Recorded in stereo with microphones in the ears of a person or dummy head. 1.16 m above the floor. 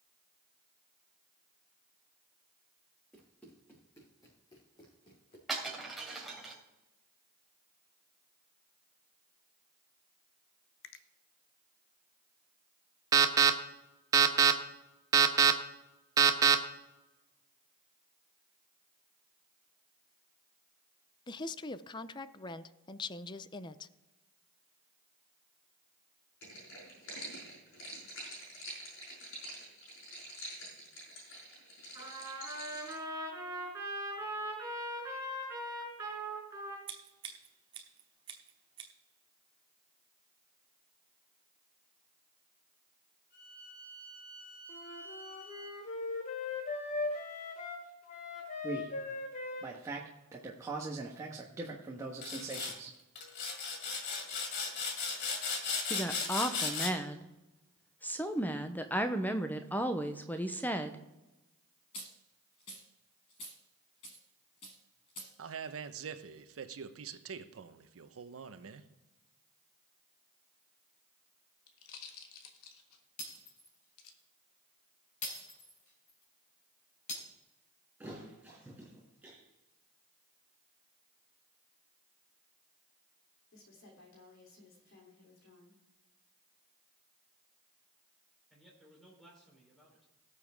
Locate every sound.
3.1 s running footsteps: 10° left (ahead or behind), 5 m; by 5.4 s 35° left (ahead or behind), 4.5 m
5.5 s breaking glass: centre (ahead or behind), 3.5 m
10.8 s a finger snap: 55° left (ahead or behind), 0.7 m
13.1 s an alarm: 20° right (ahead or behind), 0.9 m
21.3 s a woman speaking: 20° left (ahead or behind), 0.5 m
26.4 s crushing: 65° left (ahead or behind), 5.5 m
31.9 s a trumpet: 15° right (ahead or behind), 4.5 m
36.9 s scissors: 25° right (ahead or behind), 1.1 m
43.3 s a violin: 50° left (ahead or behind), 3.5 m
44.7 s a flute: 40° left (ahead or behind), 1.2 m
48.6 s a man speaking: 20° right (ahead or behind), 1.3 m
52.2 s sawing: 60° left (ahead or behind), 1.9 m
55.9 s a woman speaking: 5° left (ahead or behind), 0.8 m
61.9 s a dropped coin: 30° left (ahead or behind), 1.2 m
65.4 s a man speaking: 75° right (ahead or behind), 1.0 m
71.7 s a pop: 80° left, 1.5 m
73.2 s breaking glass: 45° left (ahead or behind), 4.5 m
78.0 s a thud: 10° right (ahead or behind), 6 m
83.5 s a woman speaking: 65° left (ahead or behind), 3.5 m
88.5 s a man speaking: 5° left (ahead or behind), 3.5 m